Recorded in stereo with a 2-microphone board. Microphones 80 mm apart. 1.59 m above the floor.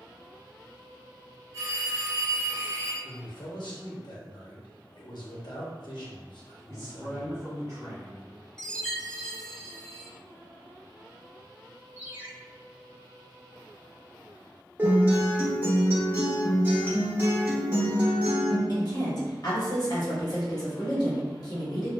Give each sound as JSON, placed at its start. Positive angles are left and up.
{"t": 1.5, "sound": "a phone ringing", "side_deg": -40, "distance_m": 0.6}
{"t": 3.0, "sound": "a man speaking", "side_deg": 65, "distance_m": 0.8}
{"t": 6.7, "sound": "a man speaking", "side_deg": -35, "distance_m": 1.8}
{"t": 8.6, "sound": "a chime", "side_deg": 10, "distance_m": 0.5}
{"t": 12.0, "sound": "a ringtone", "side_deg": -40, "distance_m": 1.1}
{"t": 14.8, "sound": "a guitar", "side_deg": -25, "distance_m": 0.8}
{"t": 18.7, "sound": "a woman speaking", "side_deg": 55, "distance_m": 0.9}